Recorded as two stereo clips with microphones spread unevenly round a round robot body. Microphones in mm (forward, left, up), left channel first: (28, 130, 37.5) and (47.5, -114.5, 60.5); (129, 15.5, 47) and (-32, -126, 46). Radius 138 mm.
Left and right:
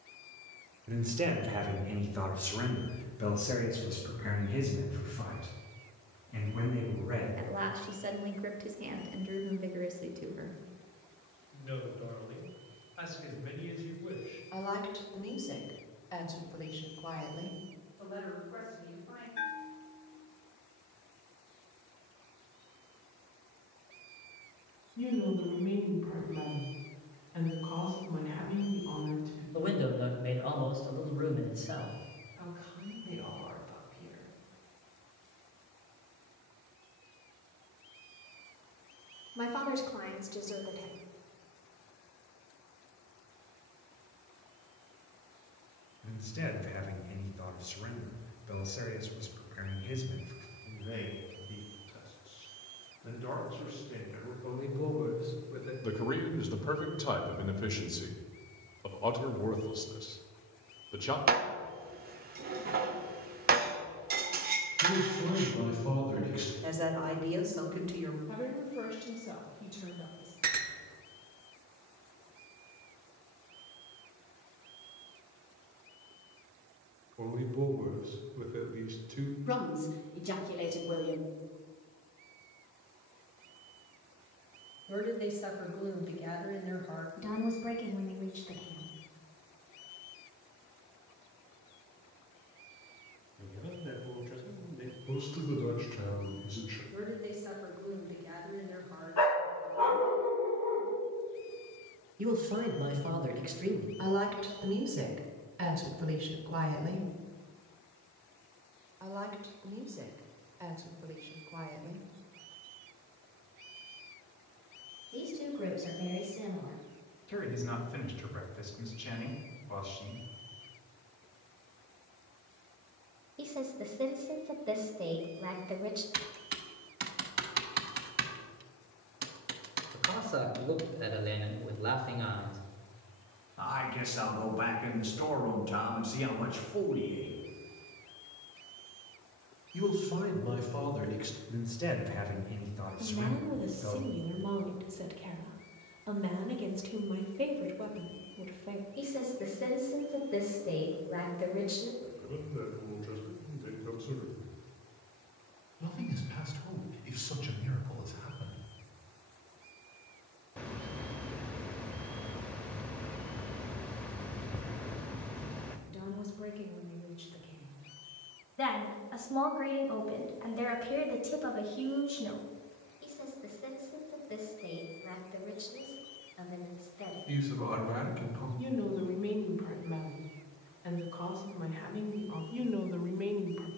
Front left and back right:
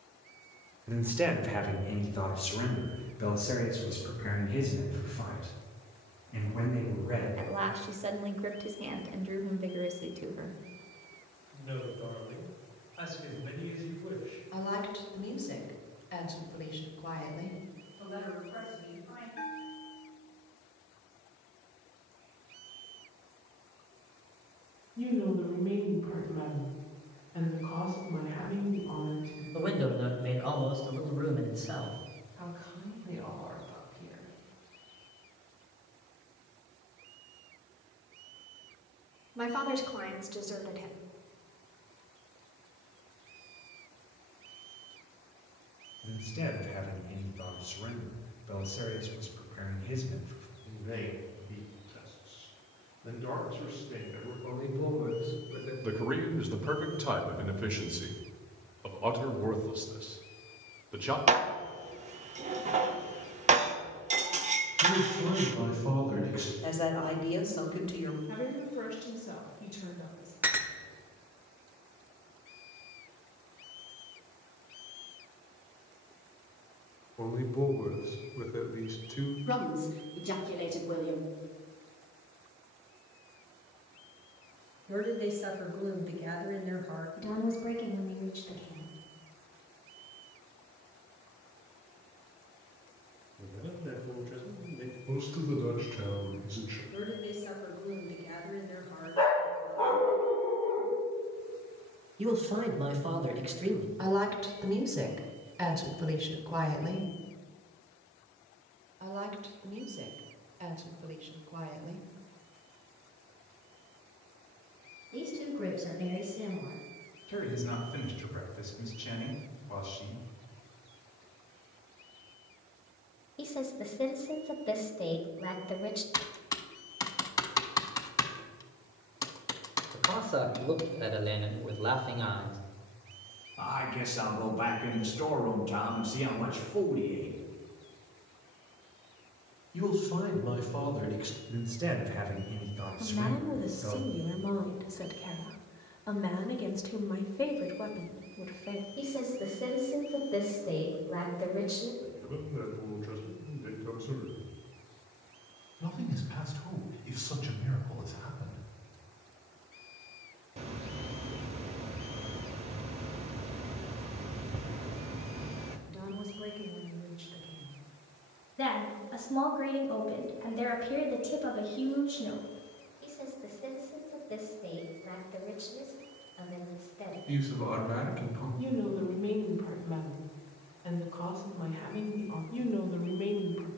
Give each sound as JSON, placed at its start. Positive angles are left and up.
{"t": 0.9, "sound": "a man speaking", "azimuth_deg": -75, "distance_m": 1.2}
{"t": 7.4, "sound": "a woman speaking", "azimuth_deg": -120, "distance_m": 0.9}
{"t": 11.5, "sound": "a woman speaking", "azimuth_deg": 110, "distance_m": 2.5}
{"t": 14.5, "sound": "a woman speaking", "azimuth_deg": 25, "distance_m": 1.8}
{"t": 18.0, "sound": "a woman speaking", "azimuth_deg": 50, "distance_m": 3.0}
{"t": 19.4, "sound": "a bell", "azimuth_deg": 100, "distance_m": 1.0}
{"t": 25.0, "sound": "a woman speaking", "azimuth_deg": 110, "distance_m": 3.0}
{"t": 29.5, "sound": "a man speaking", "azimuth_deg": 135, "distance_m": 1.7}
{"t": 32.4, "sound": "a woman speaking", "azimuth_deg": 140, "distance_m": 2.0}
{"t": 39.4, "sound": "a woman speaking", "azimuth_deg": 135, "distance_m": 1.2}
{"t": 46.0, "sound": "a man speaking", "azimuth_deg": 95, "distance_m": 1.4}
{"t": 50.6, "sound": "a man speaking", "azimuth_deg": 70, "distance_m": 2.0}
{"t": 54.4, "sound": "a man speaking", "azimuth_deg": 50, "distance_m": 3.0}
{"t": 55.8, "sound": "a man speaking", "azimuth_deg": 145, "distance_m": 0.9}
{"t": 61.3, "sound": "dishes clattering", "azimuth_deg": -115, "distance_m": 0.6}
{"t": 64.8, "sound": "a man speaking", "azimuth_deg": 150, "distance_m": 1.8}
{"t": 66.6, "sound": "a woman speaking", "azimuth_deg": -10, "distance_m": 1.7}
{"t": 68.3, "sound": "a woman speaking", "azimuth_deg": 40, "distance_m": 1.6}
{"t": 70.4, "sound": "a clink", "azimuth_deg": -65, "distance_m": 0.7}
{"t": 77.2, "sound": "a man speaking", "azimuth_deg": -30, "distance_m": 1.2}
{"t": 79.5, "sound": "a woman speaking", "azimuth_deg": 60, "distance_m": 2.0}
{"t": 84.9, "sound": "a woman speaking", "azimuth_deg": 160, "distance_m": 2.0}
{"t": 87.2, "sound": "a woman speaking", "azimuth_deg": 55, "distance_m": 1.7}
{"t": 93.4, "sound": "a man speaking", "azimuth_deg": 160, "distance_m": 2.0}
{"t": 95.1, "sound": "a man speaking", "azimuth_deg": 155, "distance_m": 1.4}
{"t": 96.9, "sound": "a woman speaking", "azimuth_deg": -5, "distance_m": 1.9}
{"t": 99.2, "sound": "a dog barking", "azimuth_deg": 115, "distance_m": 1.6}
{"t": 102.2, "sound": "a man speaking", "azimuth_deg": -115, "distance_m": 1.1}
{"t": 104.0, "sound": "a woman speaking", "azimuth_deg": -70, "distance_m": 1.5}
{"t": 109.0, "sound": "a woman speaking", "azimuth_deg": -165, "distance_m": 1.0}
{"t": 115.1, "sound": "a woman speaking", "azimuth_deg": 175, "distance_m": 1.6}
{"t": 117.3, "sound": "a man speaking", "azimuth_deg": 60, "distance_m": 2.5}
{"t": 123.4, "sound": "a woman speaking", "azimuth_deg": -15, "distance_m": 1.1}
{"t": 126.1, "sound": "typing on a keyboard", "azimuth_deg": -35, "distance_m": 0.5}
{"t": 129.9, "sound": "a man speaking", "azimuth_deg": -100, "distance_m": 0.9}
{"t": 133.6, "sound": "a man speaking", "azimuth_deg": 100, "distance_m": 2.5}
{"t": 139.7, "sound": "a man speaking", "azimuth_deg": 90, "distance_m": 1.8}
{"t": 141.5, "sound": "a man speaking", "azimuth_deg": 155, "distance_m": 1.1}
{"t": 143.0, "sound": "a woman speaking", "azimuth_deg": -25, "distance_m": 1.1}
{"t": 149.0, "sound": "a woman speaking", "azimuth_deg": 110, "distance_m": 1.3}
{"t": 152.0, "sound": "a man speaking", "azimuth_deg": 150, "distance_m": 1.8}
{"t": 155.8, "sound": "a man speaking", "azimuth_deg": 115, "distance_m": 1.4}
{"t": 160.6, "sound": "a hiss", "azimuth_deg": 170, "distance_m": 0.5}
{"t": 165.9, "sound": "a woman speaking", "azimuth_deg": 135, "distance_m": 1.1}
{"t": 168.6, "sound": "a woman speaking", "azimuth_deg": 70, "distance_m": 2.5}
{"t": 173.0, "sound": "a woman speaking", "azimuth_deg": 100, "distance_m": 2.0}
{"t": 177.3, "sound": "a man speaking", "azimuth_deg": 80, "distance_m": 3.5}
{"t": 178.6, "sound": "a woman speaking", "azimuth_deg": 100, "distance_m": 1.8}
{"t": 182.5, "sound": "a woman speaking", "azimuth_deg": 10, "distance_m": 1.2}